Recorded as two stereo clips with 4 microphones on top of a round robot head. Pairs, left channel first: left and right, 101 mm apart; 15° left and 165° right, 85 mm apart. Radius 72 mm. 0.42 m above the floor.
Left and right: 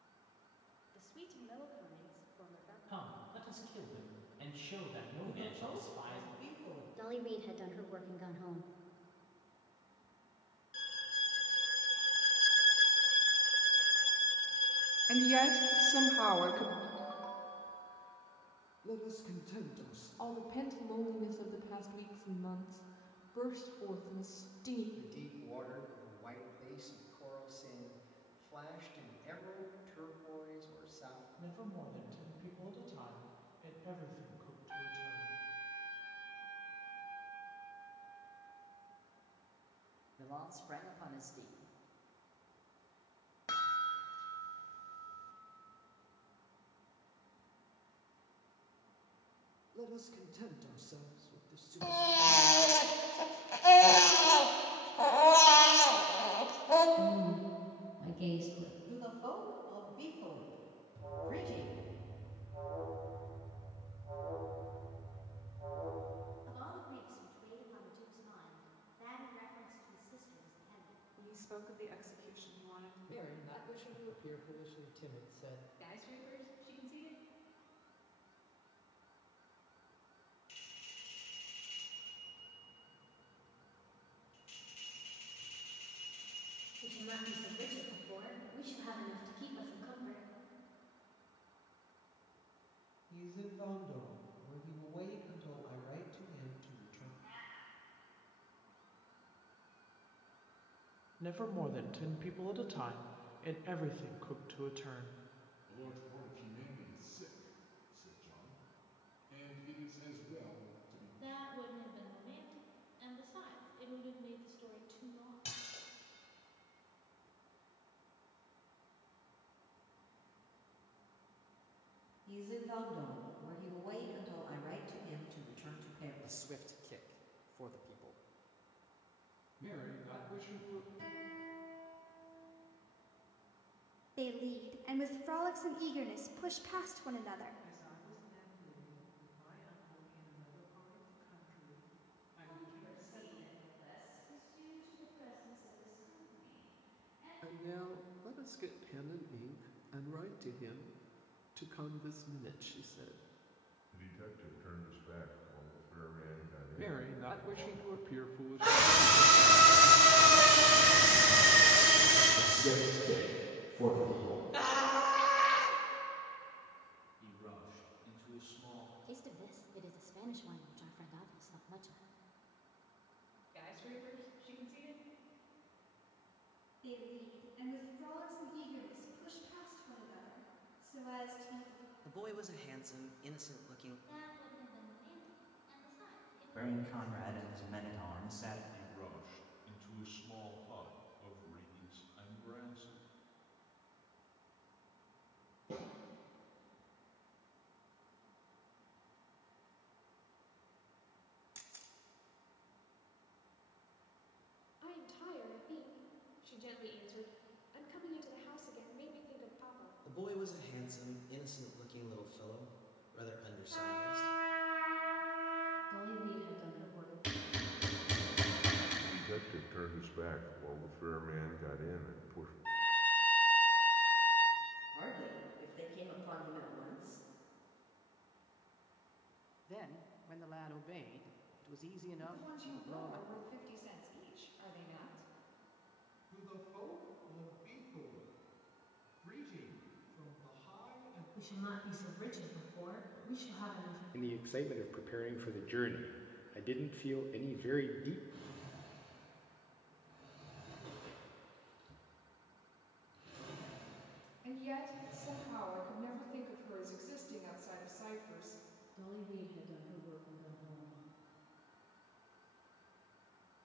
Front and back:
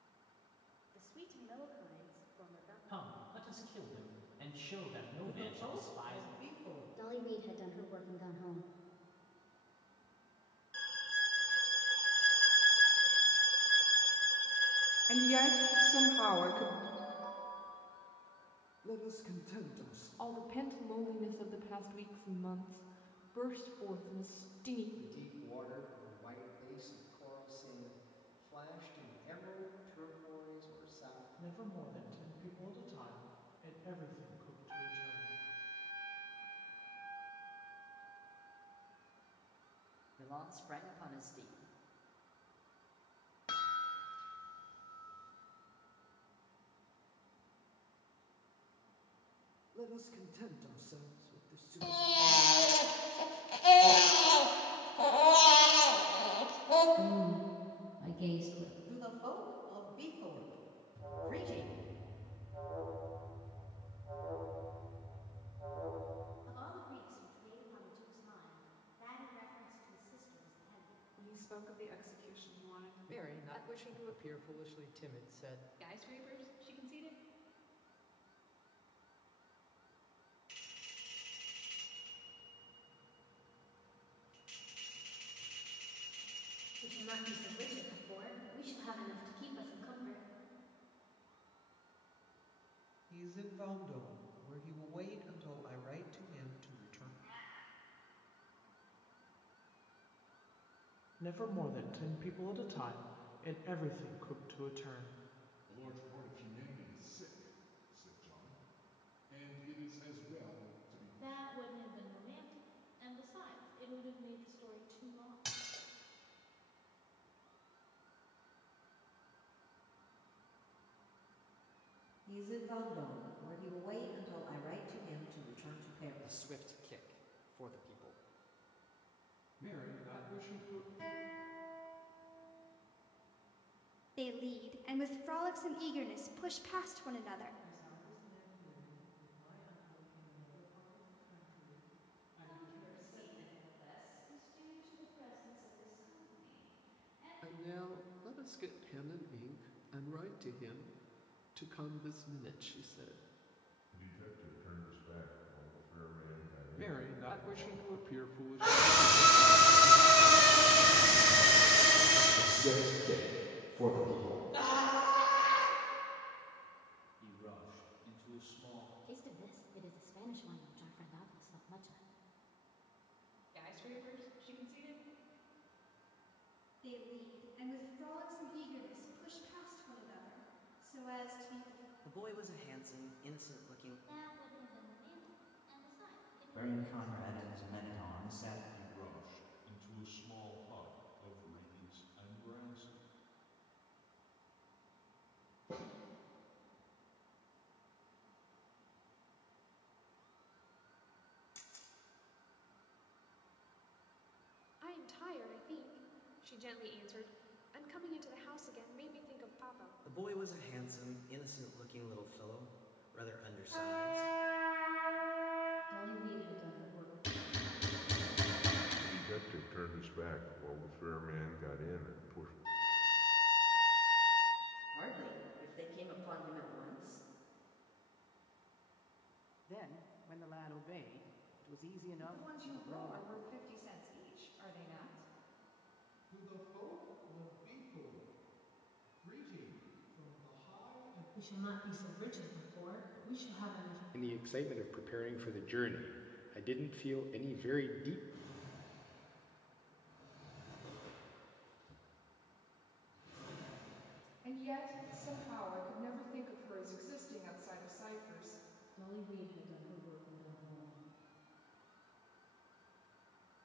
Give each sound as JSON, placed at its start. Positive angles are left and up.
{"t": 0.9, "sound": "a woman speaking", "azimuth_deg": 180, "distance_m": 1.4}
{"t": 2.9, "sound": "a man speaking", "azimuth_deg": -120, "distance_m": 2.5}
{"t": 5.2, "sound": "a woman speaking", "azimuth_deg": -100, "distance_m": 2.5}
{"t": 7.0, "sound": "a woman speaking", "azimuth_deg": -15, "distance_m": 1.1}
{"t": 10.7, "sound": "a violin", "azimuth_deg": 90, "distance_m": 0.7}
{"t": 15.1, "sound": "a woman speaking", "azimuth_deg": -15, "distance_m": 0.9}
{"t": 16.8, "sound": "a ringtone", "azimuth_deg": -15, "distance_m": 2.0}
{"t": 18.8, "sound": "a man speaking", "azimuth_deg": 60, "distance_m": 0.9}
{"t": 20.2, "sound": "a woman speaking", "azimuth_deg": 65, "distance_m": 1.1}
{"t": 24.9, "sound": "a man speaking", "azimuth_deg": -5, "distance_m": 2.5}
{"t": 31.4, "sound": "a woman speaking", "azimuth_deg": -45, "distance_m": 2.5}
{"t": 34.7, "sound": "a trumpet", "azimuth_deg": -150, "distance_m": 0.8}
{"t": 40.2, "sound": "a man speaking", "azimuth_deg": -95, "distance_m": 1.1}
{"t": 43.5, "sound": "a chime", "azimuth_deg": 35, "distance_m": 1.0}
{"t": 49.7, "sound": "a man speaking", "azimuth_deg": -120, "distance_m": 1.1}
{"t": 51.8, "sound": "a baby crying", "azimuth_deg": 25, "distance_m": 0.7}
{"t": 57.0, "sound": "a woman speaking", "azimuth_deg": -105, "distance_m": 3.0}
{"t": 58.9, "sound": "a woman speaking", "azimuth_deg": -140, "distance_m": 2.5}
{"t": 61.0, "sound": "an alarm", "azimuth_deg": -110, "distance_m": 2.5}
{"t": 66.5, "sound": "a woman speaking", "azimuth_deg": -45, "distance_m": 4.5}
{"t": 71.2, "sound": "a woman speaking", "azimuth_deg": -45, "distance_m": 1.3}
{"t": 73.1, "sound": "a man speaking", "azimuth_deg": 100, "distance_m": 1.3}
{"t": 75.8, "sound": "a man speaking", "azimuth_deg": 125, "distance_m": 1.6}
{"t": 80.5, "sound": "a bell", "azimuth_deg": 115, "distance_m": 1.1}
{"t": 86.8, "sound": "a woman speaking", "azimuth_deg": -85, "distance_m": 1.7}
{"t": 93.1, "sound": "a woman speaking", "azimuth_deg": 115, "distance_m": 1.7}
{"t": 97.2, "sound": "a cat meowing", "azimuth_deg": -120, "distance_m": 2.0}
{"t": 101.2, "sound": "a woman speaking", "azimuth_deg": -25, "distance_m": 0.9}
{"t": 105.7, "sound": "a man speaking", "azimuth_deg": -115, "distance_m": 3.0}
{"t": 111.2, "sound": "a woman speaking", "azimuth_deg": -115, "distance_m": 2.0}
{"t": 115.5, "sound": "dishes clattering", "azimuth_deg": 110, "distance_m": 1.4}
{"t": 122.3, "sound": "a woman speaking", "azimuth_deg": -50, "distance_m": 3.0}
{"t": 126.2, "sound": "a man speaking", "azimuth_deg": -110, "distance_m": 0.8}
{"t": 129.6, "sound": "a man speaking", "azimuth_deg": -55, "distance_m": 3.0}
{"t": 131.0, "sound": "a guitar", "azimuth_deg": -75, "distance_m": 4.5}
{"t": 134.2, "sound": "a woman speaking", "azimuth_deg": -80, "distance_m": 0.8}
{"t": 137.6, "sound": "a woman speaking", "azimuth_deg": -5, "distance_m": 3.5}
{"t": 142.4, "sound": "a woman speaking", "azimuth_deg": -115, "distance_m": 4.5}
{"t": 147.4, "sound": "a woman speaking", "azimuth_deg": -105, "distance_m": 0.8}
{"t": 153.9, "sound": "a man speaking", "azimuth_deg": -15, "distance_m": 3.0}
{"t": 156.8, "sound": "a man speaking", "azimuth_deg": -45, "distance_m": 0.9}
{"t": 158.6, "sound": "a scream", "azimuth_deg": -65, "distance_m": 3.0}
{"t": 162.4, "sound": "a man speaking", "azimuth_deg": -110, "distance_m": 3.5}
{"t": 164.5, "sound": "a scream", "azimuth_deg": 5, "distance_m": 2.0}
{"t": 167.2, "sound": "a man speaking", "azimuth_deg": -40, "distance_m": 4.0}
{"t": 169.1, "sound": "a woman speaking", "azimuth_deg": -45, "distance_m": 1.1}
{"t": 173.5, "sound": "a man speaking", "azimuth_deg": -160, "distance_m": 2.0}
{"t": 176.8, "sound": "a woman speaking", "azimuth_deg": -125, "distance_m": 4.5}
{"t": 182.1, "sound": "a man speaking", "azimuth_deg": -15, "distance_m": 0.9}
{"t": 184.1, "sound": "a woman speaking", "azimuth_deg": 180, "distance_m": 2.5}
{"t": 186.6, "sound": "a man speaking", "azimuth_deg": -5, "distance_m": 2.5}
{"t": 188.7, "sound": "a man speaking", "azimuth_deg": 10, "distance_m": 1.8}
{"t": 195.7, "sound": "a snare drum", "azimuth_deg": -100, "distance_m": 4.0}
{"t": 201.6, "sound": "a camera shutter", "azimuth_deg": -35, "distance_m": 0.9}
{"t": 204.8, "sound": "a woman speaking", "azimuth_deg": 110, "distance_m": 1.3}
{"t": 210.1, "sound": "a man speaking", "azimuth_deg": 75, "distance_m": 1.2}
{"t": 213.7, "sound": "a trumpet", "azimuth_deg": -90, "distance_m": 1.6}
{"t": 215.9, "sound": "a woman speaking", "azimuth_deg": -20, "distance_m": 3.5}
{"t": 217.2, "sound": "hammering", "azimuth_deg": -10, "distance_m": 4.5}
{"t": 219.0, "sound": "a man speaking", "azimuth_deg": -65, "distance_m": 0.9}
{"t": 222.7, "sound": "a trumpet", "azimuth_deg": 20, "distance_m": 0.6}
{"t": 224.9, "sound": "a woman speaking", "azimuth_deg": -115, "distance_m": 3.0}
{"t": 229.7, "sound": "a man speaking", "azimuth_deg": 20, "distance_m": 0.8}
{"t": 232.2, "sound": "a woman speaking", "azimuth_deg": -105, "distance_m": 2.0}
{"t": 236.3, "sound": "a woman speaking", "azimuth_deg": 0, "distance_m": 4.0}
{"t": 241.3, "sound": "a woman speaking", "azimuth_deg": 30, "distance_m": 2.0}
{"t": 244.1, "sound": "a man speaking", "azimuth_deg": 55, "distance_m": 0.8}
{"t": 248.3, "sound": "a drawer", "azimuth_deg": -50, "distance_m": 2.0}
{"t": 254.4, "sound": "a woman speaking", "azimuth_deg": -85, "distance_m": 3.0}
{"t": 258.9, "sound": "a woman speaking", "azimuth_deg": -45, "distance_m": 5.0}